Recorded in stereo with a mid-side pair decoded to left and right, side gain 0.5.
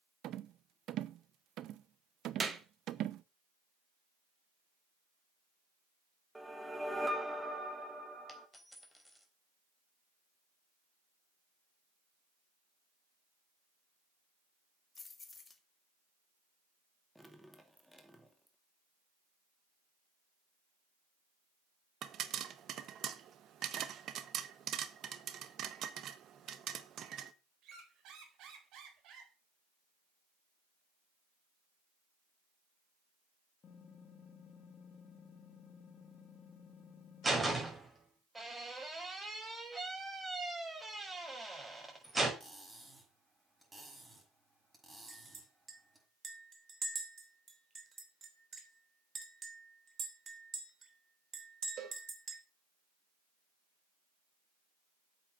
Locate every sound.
0.2 s a rattle: 65° right, 0.8 m
2.4 s a clap: 30° right, 2 m
6.3 s a whoosh: 10° right, 2 m
8.3 s a dropped coin: straight ahead, 3.5 m
14.9 s keys jangling: 35° left, 1.9 m
17.1 s dripping: straight ahead, 2.5 m
22.0 s a pop: 60° right, 1.3 m
27.6 s a squeak: 70° right, 4 m
33.6 s typing on a keyboard: 55° left, 2 m
37.2 s a door slam: 15° right, 5.5 m
42.4 s cutlery clinking: 15° right, 6.5 m
45.1 s a clink: 30° right, 3 m
51.8 s a cowbell: 55° right, 4.5 m